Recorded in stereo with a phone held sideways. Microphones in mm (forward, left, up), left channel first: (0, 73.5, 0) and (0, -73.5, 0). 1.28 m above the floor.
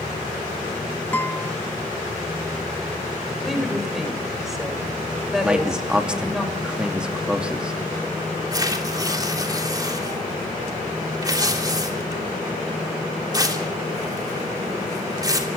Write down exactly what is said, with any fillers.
Leave it with me, he said. That Light is obstinate, clings closest.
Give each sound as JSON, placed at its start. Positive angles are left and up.
{"t": 1.1, "sound": "a guitar", "side_deg": 15, "distance_m": 1.2}
{"t": 3.4, "sound": "a woman speaking", "side_deg": 0, "distance_m": 5.0}
{"t": 5.4, "sound": "a man speaking", "side_deg": -5, "distance_m": 3.0}
{"t": 8.5, "sound": "tearing paper", "side_deg": -25, "distance_m": 3.0}